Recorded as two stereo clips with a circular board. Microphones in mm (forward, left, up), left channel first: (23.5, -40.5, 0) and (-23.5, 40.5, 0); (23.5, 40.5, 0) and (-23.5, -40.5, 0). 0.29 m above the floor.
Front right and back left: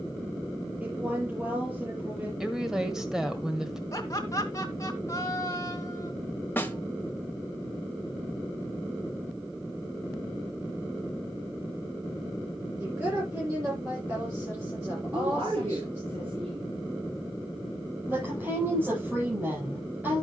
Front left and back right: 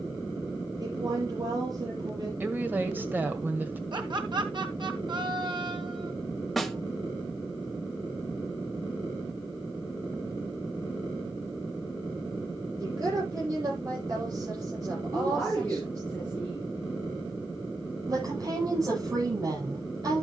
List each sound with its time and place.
0.8 s a woman speaking: 165° right, 6.5 m
2.4 s a woman speaking: 160° right, 1.5 m
3.9 s laughter: 105° right, 2 m
6.6 s a snare drum: 30° right, 1.1 m
12.8 s a woman speaking: 175° right, 9.5 m
15.1 s a woman speaking: 135° left, 4.5 m
18.1 s a woman speaking: 170° right, 9.5 m